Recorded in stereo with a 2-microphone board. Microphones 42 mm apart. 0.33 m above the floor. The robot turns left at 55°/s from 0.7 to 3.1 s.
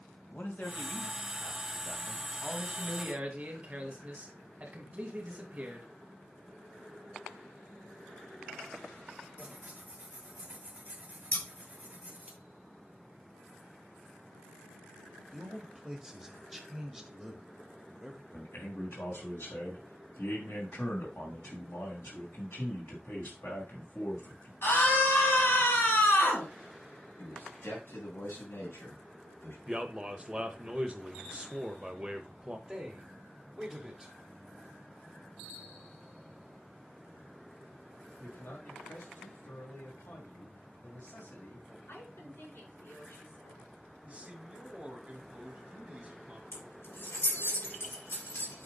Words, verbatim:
What is there to eat? All his familiarity and carelessness had completely disappeared. The old places had changed a little. When angry tossed his head, the ape man turned upon the two lions who had continued to pace back and forth. Ah! He was deaf to the voice of nature. The outlaws laughed noisily and swore by way of reply. Hey, wait a bit. You cannot be questioned thoroughly upon you the necessity for... I've been thinking, Theo, she said. The Signor imposed duties upon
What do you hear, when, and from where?
0.3 s a man speaking: 65° left, 2.5 m; by 2.3 s 20° right, 2.5 m
2.4 s a man speaking: 5° right, 3 m; by 5.9 s 40° right, 3 m
9.4 s tearing paper: 40° right (ahead or behind), 1.9 m
11.3 s scissors: 45° left (ahead or behind), 1.2 m
15.3 s a man speaking: 15° right (ahead or behind), 1.1 m
18.3 s a man speaking: 60° left (ahead or behind), 2.5 m
24.6 s a scream: 65° left (ahead or behind), 5 m
27.2 s a man speaking: 70° left (ahead or behind), 4 m
29.7 s a man speaking: 25° right (ahead or behind), 1.0 m
32.7 s a man speaking: 20° right (ahead or behind), 1.3 m
38.2 s a man speaking: 65° left (ahead or behind), 3 m
41.9 s a woman speaking: 70° left (ahead or behind), 5 m
44.0 s a man speaking: 30° right (ahead or behind), 2 m
46.5 s keys jangling: 80° left, 4.5 m